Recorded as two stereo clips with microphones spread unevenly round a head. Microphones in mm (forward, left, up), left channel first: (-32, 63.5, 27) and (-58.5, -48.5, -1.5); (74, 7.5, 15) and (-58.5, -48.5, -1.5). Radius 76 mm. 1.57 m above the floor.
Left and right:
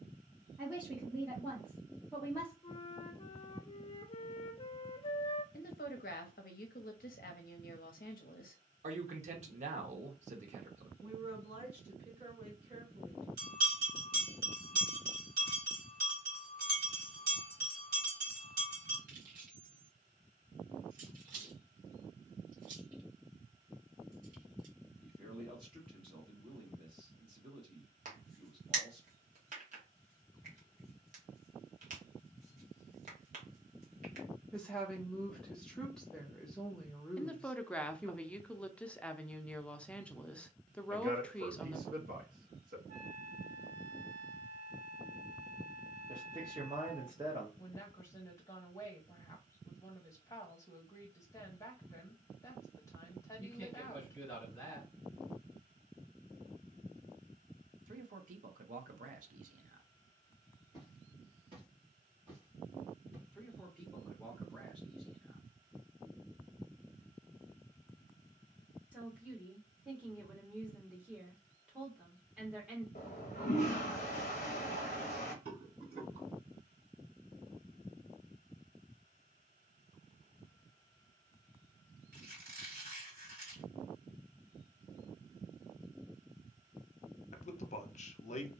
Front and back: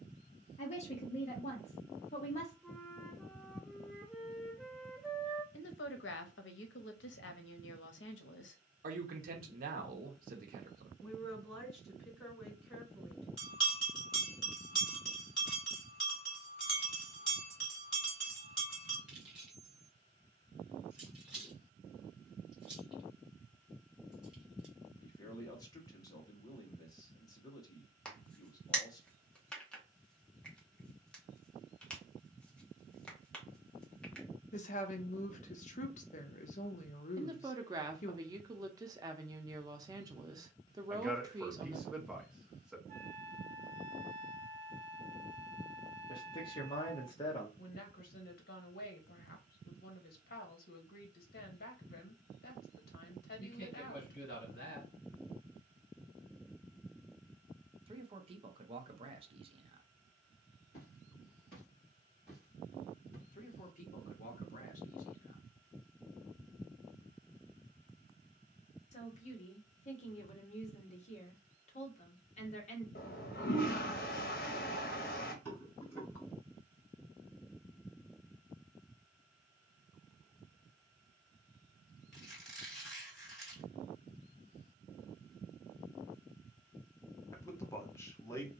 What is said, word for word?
I wish we could leave at once, but we must... In the photograph of a eucalyptus avenue near Los Angeles... Are you content now? Said the caterpillar. We were obliged to pick our way carefully. He fairly outstripped himself in willingness and civility. He was false. His having moved his troops there is only a ruse. In the photograph he... of a eucalyptus avenue near Los Angeles, the row of trees on the... I got it for a piece of advice. So... Just fix your mind instead on... When Nackerson had gone away, perhaps, with one of his pals who agreed to stand back of him, that's the time Teddy lit out. You can't get much good out of that. Three or four people could walk abreast easy enough. Three or four people could walk abreast easy enough. So Beauty, thinking it would amuse them to hear, told them, and their en... I put the bunch late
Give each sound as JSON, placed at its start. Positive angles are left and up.
{"t": 0.6, "sound": "a woman speaking", "azimuth_deg": -20, "distance_m": 0.7}
{"t": 2.6, "sound": "a flute", "azimuth_deg": 115, "distance_m": 0.7}
{"t": 5.5, "sound": "a woman speaking", "azimuth_deg": 45, "distance_m": 0.6}
{"t": 8.8, "sound": "a man speaking", "azimuth_deg": -125, "distance_m": 1.0}
{"t": 11.0, "sound": "a woman speaking", "azimuth_deg": -65, "distance_m": 2.0}
{"t": 13.4, "sound": "a bell", "azimuth_deg": -65, "distance_m": 2.0}
{"t": 19.1, "sound": "keys jangling", "azimuth_deg": -70, "distance_m": 1.3}
{"t": 25.0, "sound": "a man speaking", "azimuth_deg": -40, "distance_m": 1.2}
{"t": 28.1, "sound": "a crack", "azimuth_deg": -60, "distance_m": 1.0}
{"t": 34.5, "sound": "a woman speaking", "azimuth_deg": 0, "distance_m": 0.6}
{"t": 37.2, "sound": "a woman speaking", "azimuth_deg": 140, "distance_m": 0.5}
{"t": 40.9, "sound": "a man speaking", "azimuth_deg": -70, "distance_m": 1.1}
{"t": 42.9, "sound": "a flute", "azimuth_deg": -110, "distance_m": 1.3}
{"t": 46.1, "sound": "a man speaking", "azimuth_deg": -30, "distance_m": 0.8}
{"t": 47.6, "sound": "a woman speaking", "azimuth_deg": 10, "distance_m": 1.0}
{"t": 53.4, "sound": "a man speaking", "azimuth_deg": -5, "distance_m": 1.7}
{"t": 57.9, "sound": "a man speaking", "azimuth_deg": -105, "distance_m": 0.7}
{"t": 60.7, "sound": "footsteps", "azimuth_deg": -30, "distance_m": 2.0}
{"t": 63.3, "sound": "a man speaking", "azimuth_deg": -10, "distance_m": 1.0}
{"t": 68.9, "sound": "a woman speaking", "azimuth_deg": -15, "distance_m": 1.0}
{"t": 73.0, "sound": "a toilet flushing", "azimuth_deg": 50, "distance_m": 0.6}
{"t": 75.5, "sound": "a rattle", "azimuth_deg": -45, "distance_m": 2.0}
{"t": 82.1, "sound": "a squeak", "azimuth_deg": -65, "distance_m": 2.0}
{"t": 87.3, "sound": "a man speaking", "azimuth_deg": 100, "distance_m": 0.7}